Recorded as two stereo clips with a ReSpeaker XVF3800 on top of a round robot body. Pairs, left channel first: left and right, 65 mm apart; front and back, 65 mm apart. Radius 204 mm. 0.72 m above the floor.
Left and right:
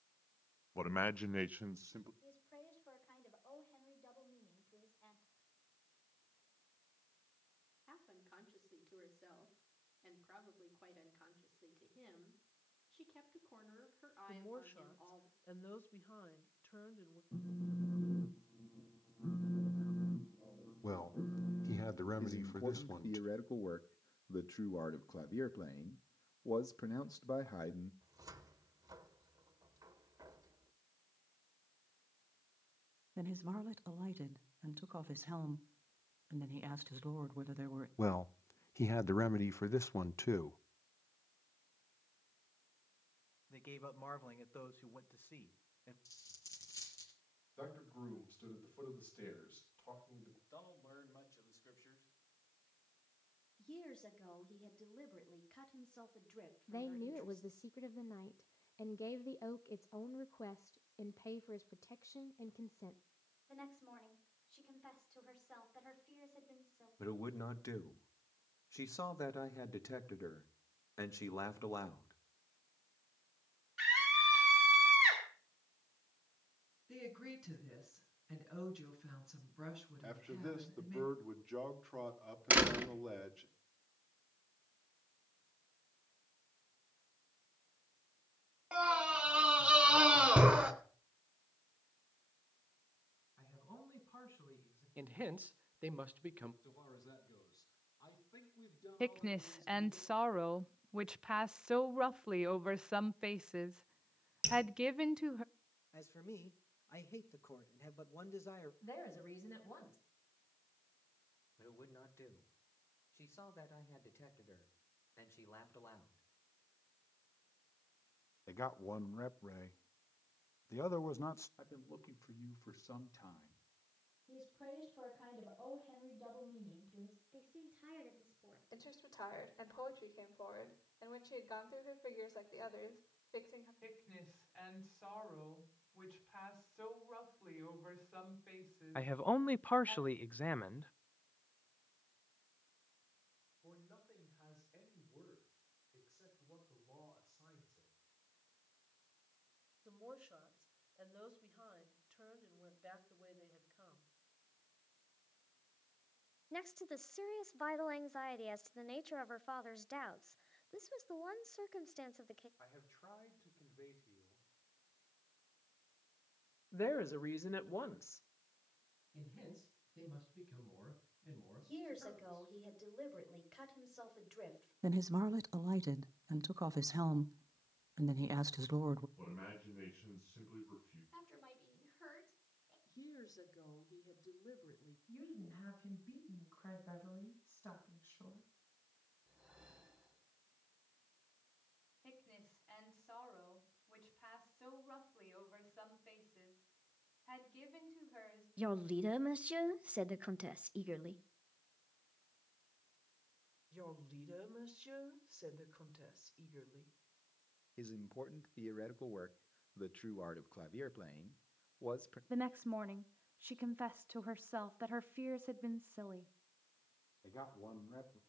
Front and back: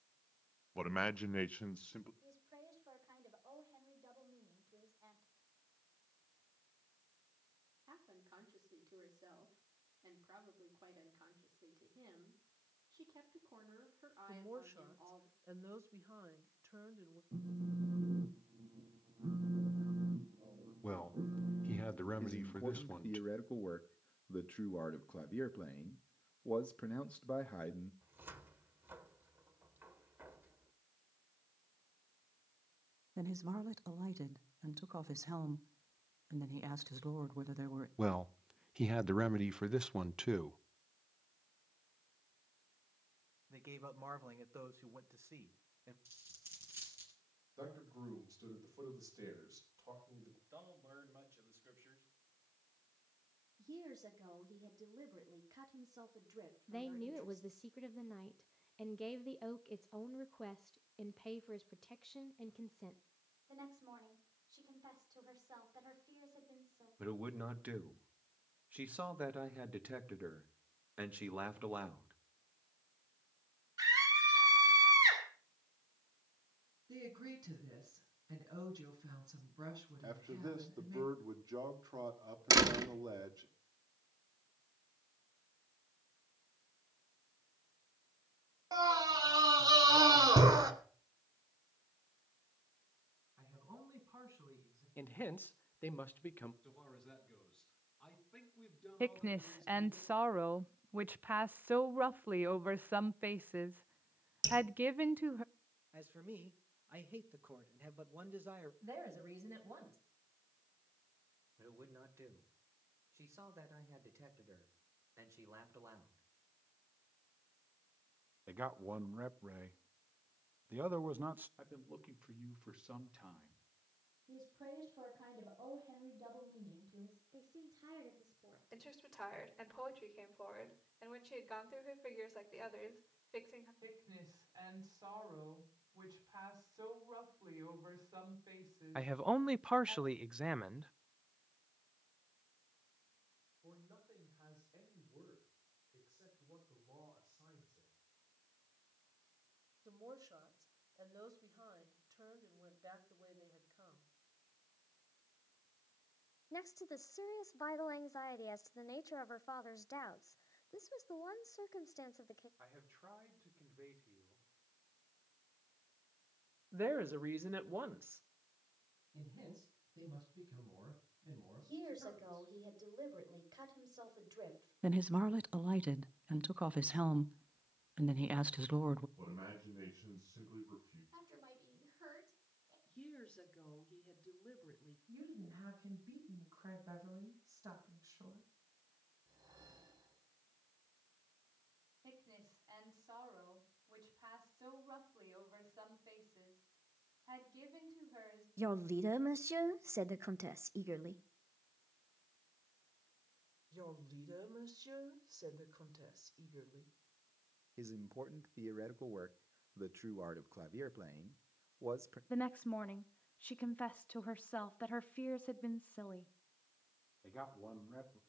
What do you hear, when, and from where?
0.8 s a man speaking: 85° left, 0.8 m; by 2.1 s 70° right, 1.1 m
2.2 s a woman speaking: 155° left, 4 m
7.9 s a woman speaking: 175° left, 3 m
14.3 s a woman speaking: 145° left, 1.6 m
17.3 s a phone buzzing: 165° left, 1.1 m
20.8 s a man speaking: 70° left, 1.4 m
22.2 s a man speaking: 70° left, 0.9 m
28.0 s a cupboard door: 120° right, 1.1 m
33.2 s a woman speaking: 145° right, 0.9 m
38.0 s a man speaking: 105° left, 0.6 m
43.5 s a man speaking: 140° left, 1.7 m
46.0 s a dropped coin: 125° left, 3 m
47.6 s a man speaking: 155° left, 7.5 m
50.5 s a man speaking: 130° left, 5 m
53.6 s a woman speaking: 165° left, 3 m
56.7 s a woman speaking: 85° left, 0.9 m
63.5 s a woman speaking: 170° left, 6.5 m
67.0 s a man speaking: 115° left, 1.7 m
73.8 s a scream: straight behind, 3 m
76.9 s a woman speaking: 175° right, 8 m
80.0 s a man speaking: straight behind, 2.5 m
82.5 s a door slam: 155° right, 1.4 m
88.7 s a scream: 165° right, 3.5 m
93.4 s a man speaking: 140° left, 7 m
95.0 s a man speaking: 40° right, 1.2 m
96.6 s a man speaking: 80° left, 4 m
99.0 s a woman speaking: 155° right, 0.7 m
104.4 s dripping: 165° right, 4 m
105.9 s a man speaking: 125° left, 1.8 m
108.8 s a woman speaking: 140° left, 5.5 m
111.6 s a man speaking: 140° left, 3.5 m
118.5 s a man speaking: 125° left, 0.8 m
121.6 s a man speaking: 105° left, 2 m
124.3 s a woman speaking: 175° right, 8 m
127.3 s a woman speaking: 165° right, 4 m
128.7 s a woman speaking: 90° left, 3.5 m
133.8 s a woman speaking: 170° left, 7.5 m
138.9 s a man speaking: 120° left, 0.5 m
143.6 s a man speaking: 175° left, 5.5 m
149.8 s a woman speaking: 165° right, 3 m
156.5 s a woman speaking: 5° left, 0.8 m
162.6 s a man speaking: 135° left, 3.5 m
166.7 s a woman speaking: 130° left, 1.4 m
169.1 s a man speaking: straight behind, 9.5 m
171.6 s a woman speaking: straight behind, 5.5 m
174.8 s a woman speaking: 110° right, 0.8 m
179.2 s a man speaking: 175° left, 9.5 m
181.1 s a woman speaking: 170° left, 8.5 m
182.9 s a woman speaking: 75° left, 3 m
185.1 s a woman speaking: 150° left, 6.5 m
189.3 s a whoosh: 170° right, 3.5 m
192.0 s a woman speaking: 170° left, 6 m
198.6 s a woman speaking: 155° right, 1.1 m
203.7 s a woman speaking: 165° right, 2.5 m
207.8 s a man speaking: 155° left, 0.9 m
212.3 s a woman speaking: 50° right, 1.1 m
217.2 s a man speaking: 90° left, 2.5 m